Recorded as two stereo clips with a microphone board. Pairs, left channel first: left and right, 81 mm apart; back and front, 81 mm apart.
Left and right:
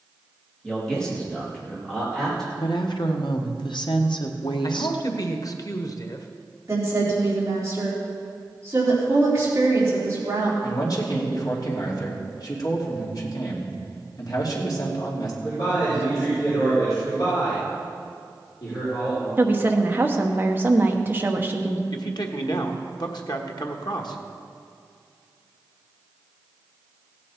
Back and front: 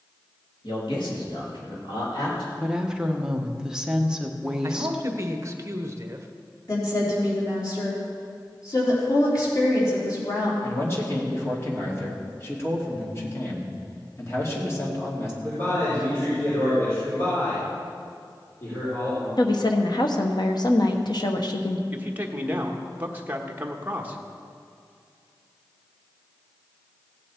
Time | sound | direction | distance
0.6 | a man speaking | 165° left | 2.5 m
2.6 | a woman speaking | 80° left | 1.2 m
4.6 | a man speaking | 50° left | 1.1 m
6.7 | a woman speaking | 145° right | 3.5 m
10.6 | a man speaking | 125° left | 2.5 m
15.4 | a man speaking | 130° left | 4.5 m
19.4 | a woman speaking | 155° right | 1.2 m
21.9 | a man speaking | 65° left | 1.3 m